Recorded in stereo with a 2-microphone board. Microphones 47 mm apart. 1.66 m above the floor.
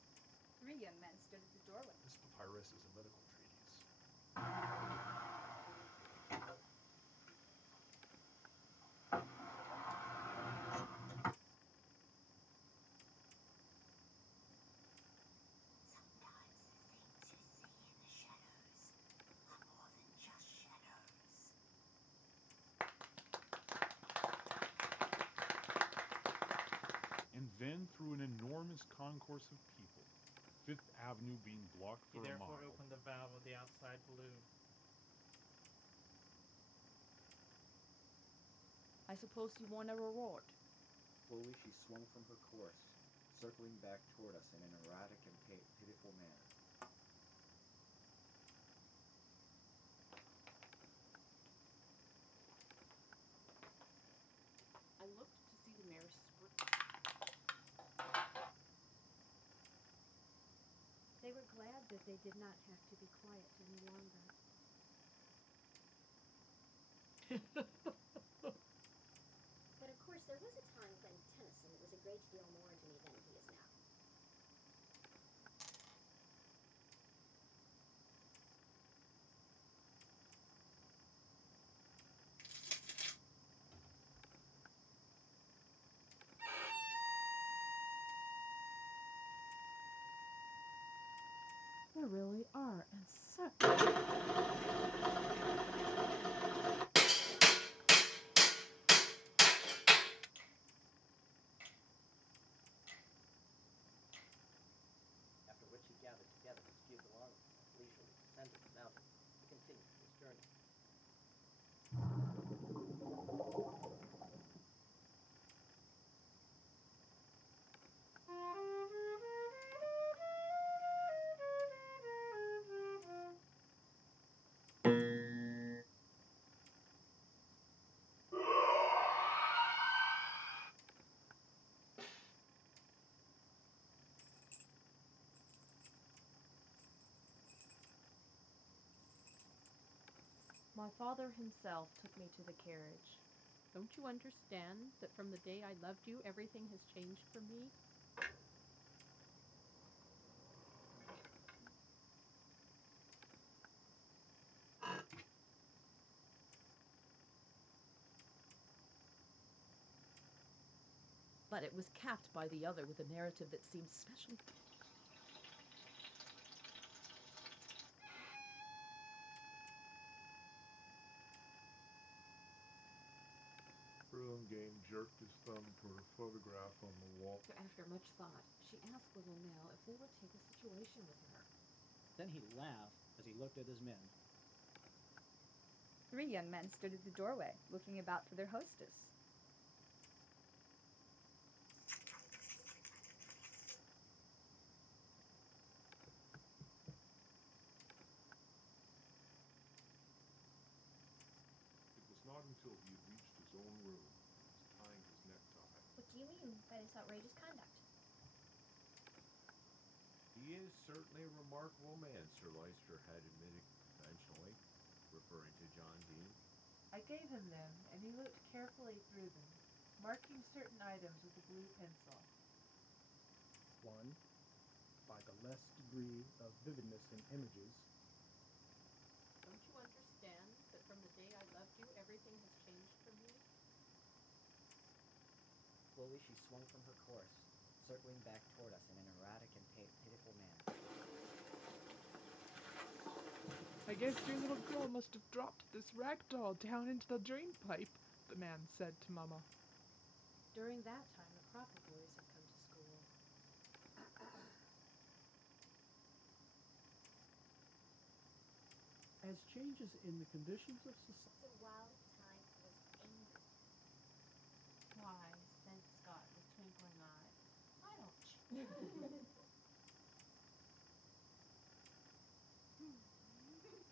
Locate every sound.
0.6 s a woman speaking: 15° left (ahead or behind), 2.0 m; by 1.9 s 5° left (ahead or behind), 2.5 m
2.0 s a man speaking: 5° right (ahead or behind), 2 m
4.4 s a sliding door: 85° left, 2.5 m
15.8 s whispering: 45° left (ahead or behind), 1.3 m
22.8 s a clap: 30° right (ahead or behind), 0.8 m
27.3 s a man speaking: 25° left (ahead or behind), 0.6 m
32.1 s a man speaking: 15° right (ahead or behind), 1.2 m
39.1 s a woman speaking: 15° left (ahead or behind), 0.6 m
41.3 s a man speaking: 85° left, 1.3 m
46.8 s a thud: 10° right (ahead or behind), 1.0 m
50.1 s footsteps: centre (ahead or behind), 1.9 m; by 54.9 s 45° left (ahead or behind), 2.5 m
55.0 s a woman speaking: 20° right (ahead or behind), 1.8 m
56.6 s crushing: 30° left (ahead or behind), 0.5 m
61.2 s a woman speaking: 25° right (ahead or behind), 1.2 m
67.2 s a giggle: 10° right (ahead or behind), 0.6 m
69.8 s a woman speaking: 50° right (ahead or behind), 2 m
75.6 s a dropped coin: 5° left (ahead or behind), 1.2 m
82.4 s crushing: 30° left (ahead or behind), 2 m
83.7 s a cupboard door: 20° right (ahead or behind), 1.2 m
86.4 s a violin: 50° right (ahead or behind), 2.5 m
92.0 s a woman speaking: 55° left (ahead or behind), 0.5 m
93.6 s a drill: 15° left (ahead or behind), 2 m
97.0 s hammering: 5° right (ahead or behind), 0.7 m
100.3 s a finger snap: 35° right (ahead or behind), 1.5 m
105.5 s a man speaking: 25° left (ahead or behind), 2 m
111.9 s a splash: 10° left (ahead or behind), 1.4 m
118.3 s a flute: 35° right (ahead or behind), 1.1 m
124.8 s a piano: 35° right (ahead or behind), 0.6 m
128.3 s a shout: 85° left, 2 m
132.0 s a snare drum: 20° left (ahead or behind), 2.5 m
134.2 s keys jangling: 45° left (ahead or behind), 0.8 m
140.8 s a woman speaking: 45° right (ahead or behind), 0.9 m
143.7 s a woman speaking: 35° right (ahead or behind), 0.5 m
148.2 s a clunk: 20° right (ahead or behind), 1.6 m
155.1 s writing: 10° left (ahead or behind), 3 m
161.5 s a woman speaking: 10° right (ahead or behind), 0.6 m
164.5 s frying: 20° left (ahead or behind), 2 m
168.0 s a violin: 30° right (ahead or behind), 1.3 m
174.1 s a man speaking: 45° left (ahead or behind), 1.3 m
177.5 s a woman speaking: 15° left (ahead or behind), 1.9 m
182.2 s a man speaking: 5° left (ahead or behind), 0.8 m
186.1 s a woman speaking: 40° right (ahead or behind), 0.6 m
191.7 s scissors: 45° left (ahead or behind), 0.6 m
196.1 s knocking: 50° right (ahead or behind), 1.2 m
202.0 s a man speaking: 5° left (ahead or behind), 0.9 m
206.0 s a woman speaking: 30° right (ahead or behind), 1.5 m
208.2 s an explosion: 10° left (ahead or behind), 2.5 m
210.3 s a man speaking: 50° right (ahead or behind), 0.8 m
216.9 s a woman speaking: 60° right (ahead or behind), 2.0 m
223.8 s a man speaking: 45° left (ahead or behind), 0.7 m
229.4 s a woman speaking: 40° left (ahead or behind), 2 m
236.0 s a man speaking: 40° left (ahead or behind), 1.1 m
240.7 s a bird: 15° right (ahead or behind), 1.6 m
243.9 s a woman speaking: 25° left (ahead or behind), 0.5 m
250.5 s a woman speaking: 5° right (ahead or behind), 1.1 m
254.0 s throat clearing: 15° left (ahead or behind), 2 m
259.2 s a man speaking: 45° right (ahead or behind), 0.6 m
261.4 s a woman speaking: 5° right (ahead or behind), 2.5 m
264.9 s a woman speaking: 25° left (ahead or behind), 2.5 m
268.5 s laughter: 5° right (ahead or behind), 0.8 m
272.8 s laughter: 10° right (ahead or behind), 1.7 m